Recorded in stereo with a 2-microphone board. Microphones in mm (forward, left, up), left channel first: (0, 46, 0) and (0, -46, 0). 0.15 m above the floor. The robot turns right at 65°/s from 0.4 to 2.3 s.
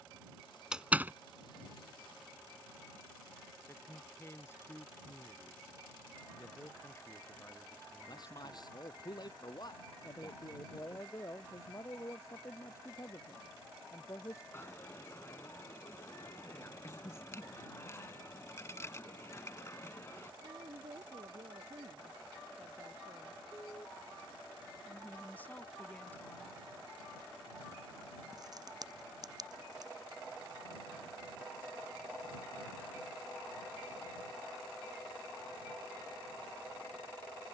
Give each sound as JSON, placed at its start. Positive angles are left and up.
{"t": 0.7, "sound": "a door slam", "side_deg": -10}
{"t": 3.7, "sound": "a man speaking", "side_deg": 25}
{"t": 8.1, "sound": "a man speaking", "side_deg": 45}
{"t": 10.0, "sound": "a man speaking", "side_deg": 30}
{"t": 14.5, "sound": "a dropped coin", "side_deg": 30}
{"t": 20.4, "sound": "a woman speaking", "side_deg": -70}
{"t": 23.5, "sound": "an alarm", "side_deg": 25}
{"t": 24.9, "sound": "a woman speaking", "side_deg": 20}
{"t": 28.3, "sound": "a crack", "side_deg": -45}